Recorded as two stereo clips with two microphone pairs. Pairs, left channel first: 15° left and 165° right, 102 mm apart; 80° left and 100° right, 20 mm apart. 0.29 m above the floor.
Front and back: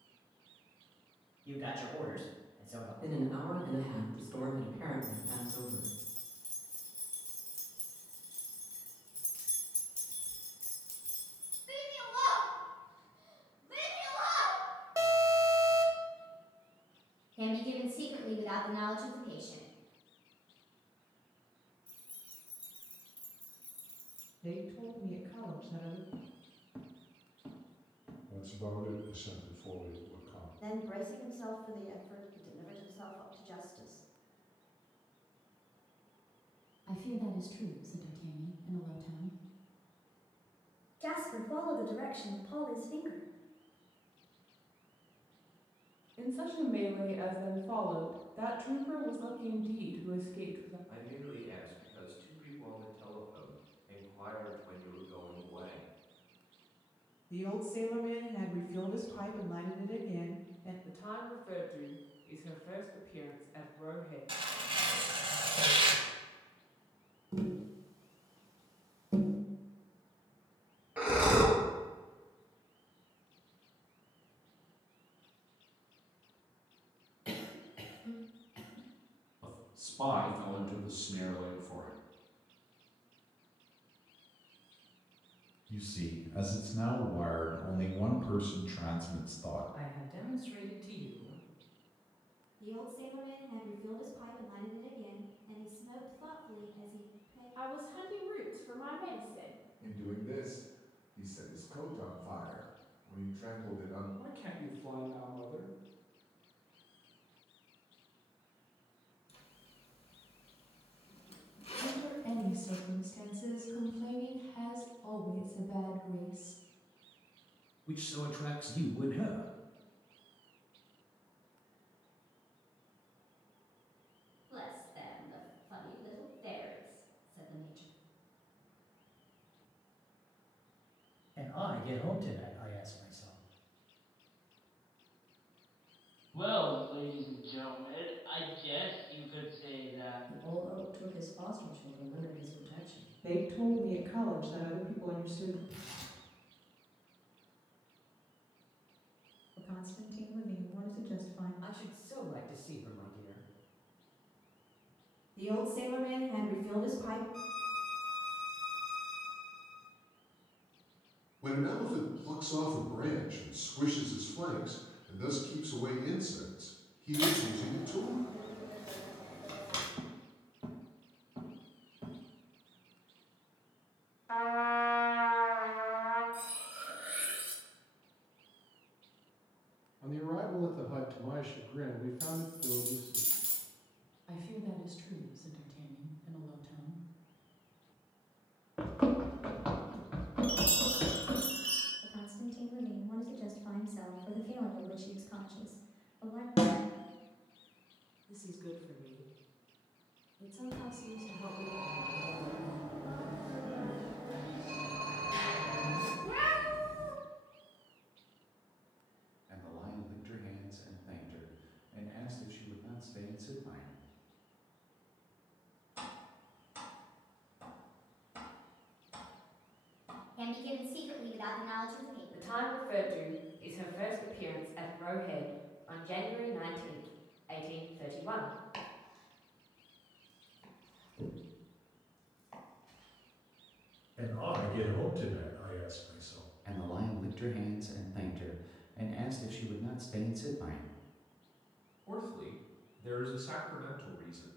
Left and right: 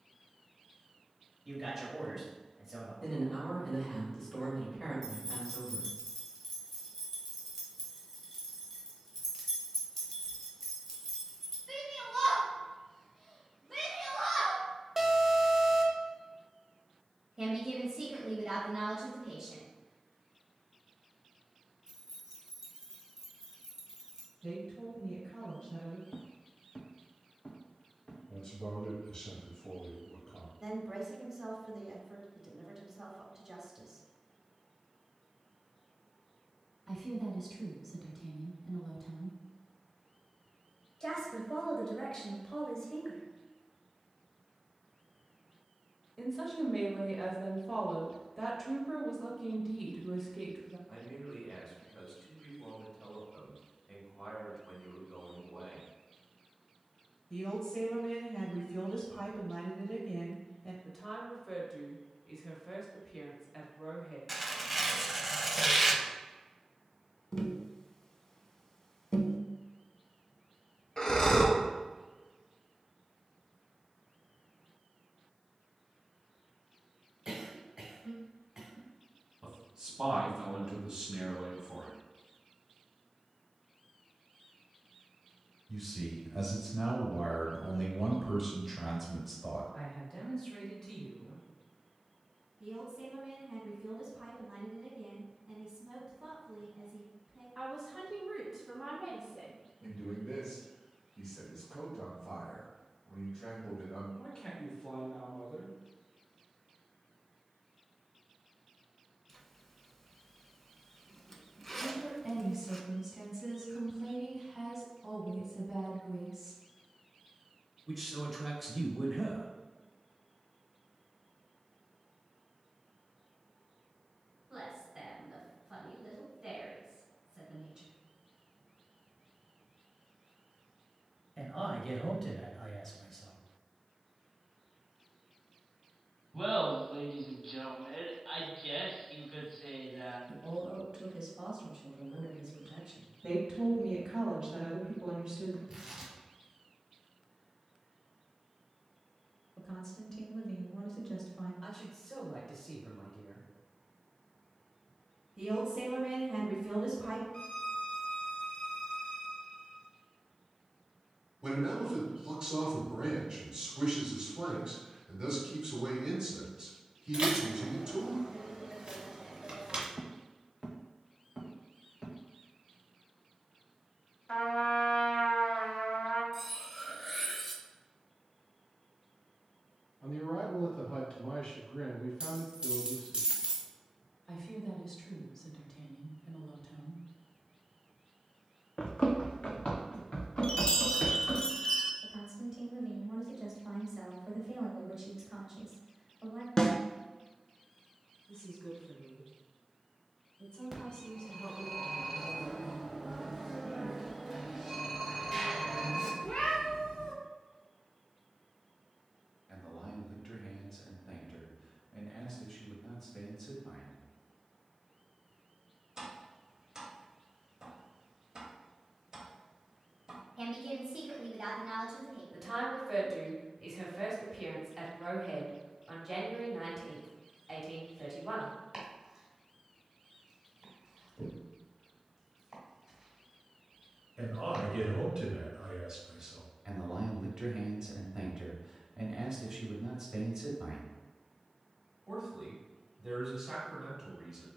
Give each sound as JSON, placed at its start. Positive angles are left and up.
{"t": 1.4, "sound": "a man speaking", "azimuth_deg": -155, "distance_m": 1.6}
{"t": 3.0, "sound": "a man speaking", "azimuth_deg": 140, "distance_m": 1.4}
{"t": 5.0, "sound": "keys jangling", "azimuth_deg": 145, "distance_m": 1.1}
{"t": 11.7, "sound": "a shout", "azimuth_deg": 160, "distance_m": 1.3}
{"t": 15.0, "sound": "an alarm", "azimuth_deg": -160, "distance_m": 0.6}
{"t": 17.4, "sound": "a woman speaking", "azimuth_deg": -150, "distance_m": 1.1}
{"t": 21.9, "sound": "keys jangling", "azimuth_deg": -105, "distance_m": 0.7}
{"t": 24.4, "sound": "a woman speaking", "azimuth_deg": 85, "distance_m": 1.7}
{"t": 26.1, "sound": "footsteps", "azimuth_deg": 130, "distance_m": 0.6}
{"t": 28.3, "sound": "a man speaking", "azimuth_deg": 65, "distance_m": 1.4}
{"t": 30.6, "sound": "a woman speaking", "azimuth_deg": -60, "distance_m": 1.0}
{"t": 36.9, "sound": "a woman speaking", "azimuth_deg": -15, "distance_m": 1.2}
{"t": 41.0, "sound": "a woman speaking", "azimuth_deg": 75, "distance_m": 1.3}
{"t": 46.2, "sound": "a woman speaking", "azimuth_deg": 175, "distance_m": 1.0}
{"t": 50.9, "sound": "a man speaking", "azimuth_deg": 145, "distance_m": 1.4}
{"t": 57.3, "sound": "a woman speaking", "azimuth_deg": 45, "distance_m": 1.1}
{"t": 60.8, "sound": "a woman speaking", "azimuth_deg": 15, "distance_m": 0.9}
{"t": 64.3, "sound": "tearing paper", "azimuth_deg": 175, "distance_m": 0.5}
{"t": 67.3, "sound": "tapping", "azimuth_deg": 140, "distance_m": 0.6}
{"t": 71.0, "sound": "breathing", "azimuth_deg": 125, "distance_m": 0.8}
{"t": 77.2, "sound": "a cough", "azimuth_deg": -55, "distance_m": 1.3}
{"t": 79.4, "sound": "a man speaking", "azimuth_deg": -130, "distance_m": 1.9}
{"t": 85.7, "sound": "a man speaking", "azimuth_deg": -25, "distance_m": 1.2}
{"t": 89.7, "sound": "a man speaking", "azimuth_deg": 115, "distance_m": 1.7}
{"t": 92.6, "sound": "a woman speaking", "azimuth_deg": -130, "distance_m": 1.8}
{"t": 97.5, "sound": "a woman speaking", "azimuth_deg": -175, "distance_m": 1.8}
{"t": 99.8, "sound": "a man speaking", "azimuth_deg": 160, "distance_m": 1.7}
{"t": 104.2, "sound": "a man speaking", "azimuth_deg": 130, "distance_m": 1.5}
{"t": 109.3, "sound": "a zipper", "azimuth_deg": 5, "distance_m": 0.6}
{"t": 111.8, "sound": "a woman speaking", "azimuth_deg": -45, "distance_m": 1.7}
{"t": 117.9, "sound": "a man speaking", "azimuth_deg": -30, "distance_m": 0.9}
{"t": 124.5, "sound": "a woman speaking", "azimuth_deg": -155, "distance_m": 2.0}
{"t": 131.4, "sound": "a man speaking", "azimuth_deg": 20, "distance_m": 1.0}
{"t": 136.3, "sound": "laughter", "azimuth_deg": -5, "distance_m": 1.1}
{"t": 140.3, "sound": "a woman speaking", "azimuth_deg": -125, "distance_m": 1.5}
{"t": 143.2, "sound": "a woman speaking", "azimuth_deg": -115, "distance_m": 1.4}
{"t": 145.7, "sound": "tearing paper", "azimuth_deg": -85, "distance_m": 1.5}
{"t": 149.6, "sound": "a woman speaking", "azimuth_deg": 50, "distance_m": 0.9}
{"t": 151.6, "sound": "a man speaking", "azimuth_deg": 20, "distance_m": 1.0}
{"t": 155.4, "sound": "a woman speaking", "azimuth_deg": -135, "distance_m": 1.2}
{"t": 157.3, "sound": "a violin", "azimuth_deg": 100, "distance_m": 1.0}
{"t": 161.4, "sound": "a man speaking", "azimuth_deg": -110, "distance_m": 1.3}
{"t": 167.1, "sound": "dishes clattering", "azimuth_deg": -120, "distance_m": 1.5}
{"t": 170.0, "sound": "footsteps", "azimuth_deg": 160, "distance_m": 0.7}
{"t": 174.3, "sound": "a trumpet", "azimuth_deg": 80, "distance_m": 0.6}
{"t": 176.3, "sound": "cutlery clinking", "azimuth_deg": 165, "distance_m": 0.6}
{"t": 180.0, "sound": "a man speaking", "azimuth_deg": 110, "distance_m": 1.6}
{"t": 182.2, "sound": "a dropped coin", "azimuth_deg": -140, "distance_m": 1.0}
{"t": 184.3, "sound": "a woman speaking", "azimuth_deg": 125, "distance_m": 1.0}
{"t": 188.8, "sound": "running footsteps", "azimuth_deg": 110, "distance_m": 0.8}
{"t": 190.4, "sound": "a chime", "azimuth_deg": 90, "distance_m": 0.5}
{"t": 192.0, "sound": "a woman speaking", "azimuth_deg": -70, "distance_m": 1.3}
{"t": 196.6, "sound": "a snare drum", "azimuth_deg": 30, "distance_m": 0.5}
{"t": 198.3, "sound": "a woman speaking", "azimuth_deg": 105, "distance_m": 1.8}
{"t": 200.7, "sound": "a phone ringing", "azimuth_deg": -175, "distance_m": 1.0}
{"t": 206.2, "sound": "a cat meowing", "azimuth_deg": 85, "distance_m": 1.2}
{"t": 209.5, "sound": "a man speaking", "azimuth_deg": 150, "distance_m": 1.4}
{"t": 216.0, "sound": "tapping", "azimuth_deg": -115, "distance_m": 1.0}
{"t": 220.4, "sound": "a woman speaking", "azimuth_deg": -105, "distance_m": 1.4}
{"t": 222.3, "sound": "a woman speaking", "azimuth_deg": -25, "distance_m": 1.4}
{"t": 228.7, "sound": "chopping", "azimuth_deg": -80, "distance_m": 1.3}
{"t": 234.2, "sound": "a man speaking", "azimuth_deg": -125, "distance_m": 1.5}
{"t": 236.7, "sound": "a man speaking", "azimuth_deg": -80, "distance_m": 1.1}
{"t": 242.1, "sound": "a man speaking", "azimuth_deg": -90, "distance_m": 1.6}